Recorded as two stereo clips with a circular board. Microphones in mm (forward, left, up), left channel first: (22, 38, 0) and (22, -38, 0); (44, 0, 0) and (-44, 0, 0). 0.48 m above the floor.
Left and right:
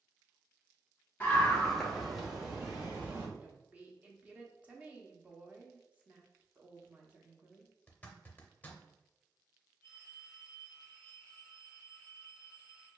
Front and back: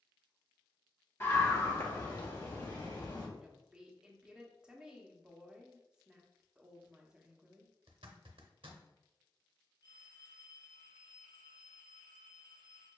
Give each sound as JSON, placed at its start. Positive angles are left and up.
{"t": 1.2, "sound": "a scream", "azimuth_deg": 35, "distance_m": 1.1}
{"t": 3.4, "sound": "a woman speaking", "azimuth_deg": -115, "distance_m": 0.7}
{"t": 7.9, "sound": "a zipper", "azimuth_deg": 160, "distance_m": 0.6}
{"t": 9.8, "sound": "a phone ringing", "azimuth_deg": 20, "distance_m": 1.8}